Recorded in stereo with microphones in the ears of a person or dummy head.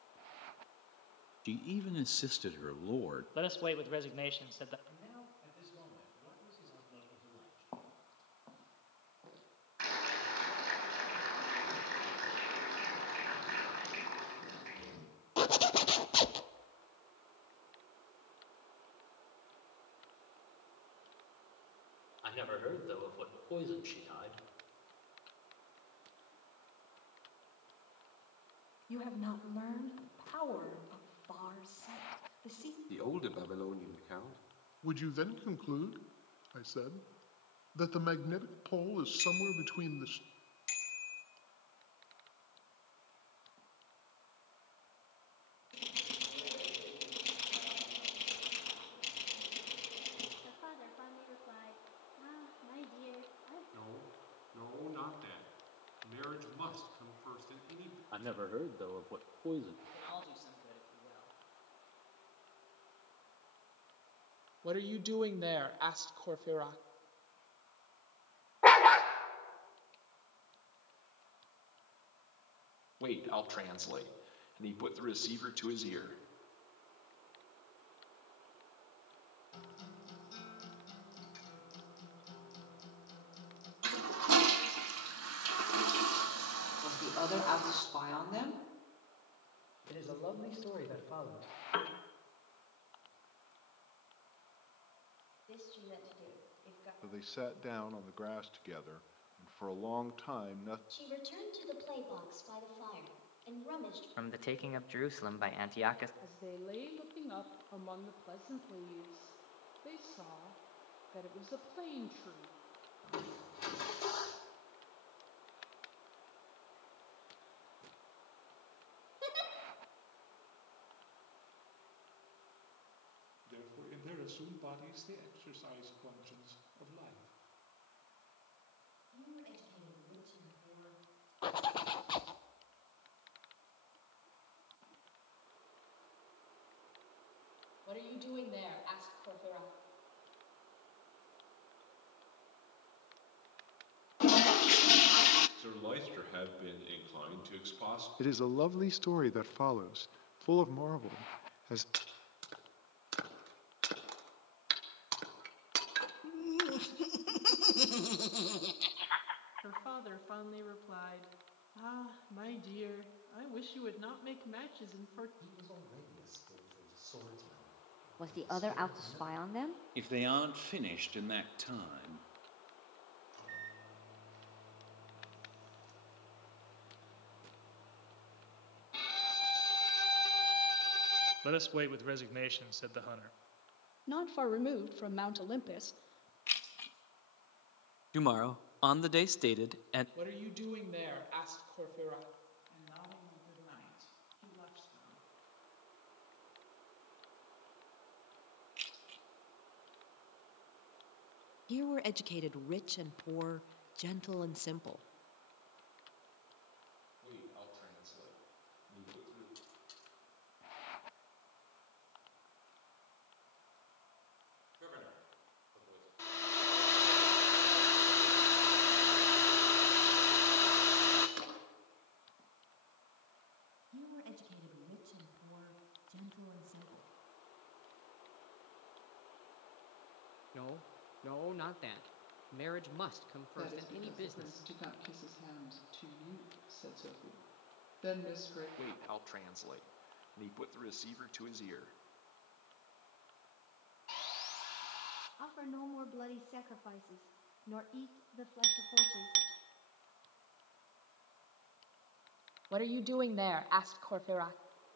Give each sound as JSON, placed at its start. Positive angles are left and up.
{"t": 1.4, "sound": "a man speaking", "side_deg": 40, "distance_m": 0.5}
{"t": 3.4, "sound": "a man speaking", "side_deg": 30, "distance_m": 1.2}
{"t": 4.9, "sound": "a man speaking", "side_deg": 0, "distance_m": 7.5}
{"t": 7.7, "sound": "footsteps", "side_deg": 10, "distance_m": 3.0}
{"t": 9.8, "sound": "a clap", "side_deg": -55, "distance_m": 8.0}
{"t": 15.4, "sound": "a zipper", "side_deg": 30, "distance_m": 0.7}
{"t": 22.2, "sound": "a man speaking", "side_deg": 60, "distance_m": 6.0}
{"t": 28.9, "sound": "a woman speaking", "side_deg": 45, "distance_m": 3.5}
{"t": 32.9, "sound": "a man speaking", "side_deg": 70, "distance_m": 2.0}
{"t": 34.8, "sound": "a man speaking", "side_deg": 80, "distance_m": 1.3}
{"t": 39.2, "sound": "a bicycle bell", "side_deg": 65, "distance_m": 5.0}
{"t": 45.7, "sound": "a bell", "side_deg": 45, "distance_m": 9.5}
{"t": 50.4, "sound": "a woman speaking", "side_deg": 50, "distance_m": 2.5}
{"t": 53.7, "sound": "a man speaking", "side_deg": -80, "distance_m": 3.5}
{"t": 58.1, "sound": "a man speaking", "side_deg": -15, "distance_m": 0.9}
{"t": 59.9, "sound": "a man speaking", "side_deg": 55, "distance_m": 3.0}
{"t": 64.6, "sound": "a woman speaking", "side_deg": -25, "distance_m": 0.9}
{"t": 68.6, "sound": "a dog barking", "side_deg": 5, "distance_m": 1.5}
{"t": 73.0, "sound": "a man speaking", "side_deg": 75, "distance_m": 2.5}
{"t": 79.5, "sound": "a guitar", "side_deg": 25, "distance_m": 4.0}
{"t": 83.8, "sound": "a toilet flushing", "side_deg": -85, "distance_m": 0.9}
{"t": 86.8, "sound": "a woman speaking", "side_deg": 20, "distance_m": 4.0}
{"t": 89.9, "sound": "a man speaking", "side_deg": 50, "distance_m": 3.5}
{"t": 91.7, "sound": "a piano", "side_deg": 60, "distance_m": 2.5}
{"t": 95.5, "sound": "a woman speaking", "side_deg": 35, "distance_m": 8.5}
{"t": 97.0, "sound": "a man speaking", "side_deg": 0, "distance_m": 0.8}
{"t": 100.9, "sound": "a woman speaking", "side_deg": 30, "distance_m": 8.0}
{"t": 104.2, "sound": "a man speaking", "side_deg": 65, "distance_m": 1.1}
{"t": 106.2, "sound": "a woman speaking", "side_deg": 5, "distance_m": 1.5}
{"t": 113.0, "sound": "crushing", "side_deg": 55, "distance_m": 4.0}
{"t": 119.2, "sound": "a giggle", "side_deg": -25, "distance_m": 2.5}
{"t": 123.5, "sound": "a man speaking", "side_deg": -50, "distance_m": 3.0}
{"t": 129.1, "sound": "a woman speaking", "side_deg": -60, "distance_m": 9.0}
{"t": 131.4, "sound": "a zipper", "side_deg": 30, "distance_m": 0.7}
{"t": 137.9, "sound": "a woman speaking", "side_deg": 25, "distance_m": 6.0}
{"t": 144.2, "sound": "a toilet flushing", "side_deg": 40, "distance_m": 0.6}
{"t": 145.6, "sound": "a man speaking", "side_deg": -40, "distance_m": 3.0}
{"t": 148.2, "sound": "a man speaking", "side_deg": 60, "distance_m": 0.5}
{"t": 151.9, "sound": "chopping", "side_deg": -55, "distance_m": 1.1}
{"t": 156.2, "sound": "laughter", "side_deg": 65, "distance_m": 1.7}
{"t": 159.6, "sound": "a woman speaking", "side_deg": 60, "distance_m": 2.0}
{"t": 165.4, "sound": "a man speaking", "side_deg": -20, "distance_m": 5.0}
{"t": 168.2, "sound": "a woman speaking", "side_deg": -5, "distance_m": 0.7}
{"t": 169.9, "sound": "a man speaking", "side_deg": -40, "distance_m": 1.0}
{"t": 173.3, "sound": "a microwave", "side_deg": -70, "distance_m": 3.0}
{"t": 178.9, "sound": "a violin", "side_deg": 25, "distance_m": 1.9}
{"t": 181.4, "sound": "a man speaking", "side_deg": -60, "distance_m": 0.7}
{"t": 184.1, "sound": "a woman speaking", "side_deg": 25, "distance_m": 1.1}
{"t": 186.5, "sound": "keys jangling", "side_deg": 15, "distance_m": 1.1}
{"t": 188.1, "sound": "a man speaking", "side_deg": 80, "distance_m": 0.6}
{"t": 190.2, "sound": "a woman speaking", "side_deg": -45, "distance_m": 2.5}
{"t": 192.7, "sound": "a woman speaking", "side_deg": 40, "distance_m": 7.0}
{"t": 198.8, "sound": "keys jangling", "side_deg": -35, "distance_m": 0.6}
{"t": 201.7, "sound": "a woman speaking", "side_deg": 55, "distance_m": 0.6}
{"t": 207.2, "sound": "a man speaking", "side_deg": -30, "distance_m": 8.5}
{"t": 209.6, "sound": "a buzzer", "side_deg": 20, "distance_m": 8.0}
{"t": 214.8, "sound": "a man speaking", "side_deg": -60, "distance_m": 4.5}
{"t": 216.2, "sound": "a hair dryer", "side_deg": 20, "distance_m": 1.3}
{"t": 221.4, "sound": "tapping", "side_deg": -75, "distance_m": 5.0}
{"t": 223.9, "sound": "a woman speaking", "side_deg": -70, "distance_m": 1.7}
{"t": 230.5, "sound": "a man speaking", "side_deg": 65, "distance_m": 0.7}
{"t": 233.6, "sound": "a woman speaking", "side_deg": 20, "distance_m": 3.0}
{"t": 238.8, "sound": "a man speaking", "side_deg": 65, "distance_m": 1.2}
{"t": 244.1, "sound": "sawing", "side_deg": 50, "distance_m": 1.5}
{"t": 245.4, "sound": "a woman speaking", "side_deg": 40, "distance_m": 1.3}
{"t": 248.6, "sound": "a clink", "side_deg": -65, "distance_m": 1.0}
{"t": 252.7, "sound": "a woman speaking", "side_deg": -20, "distance_m": 0.6}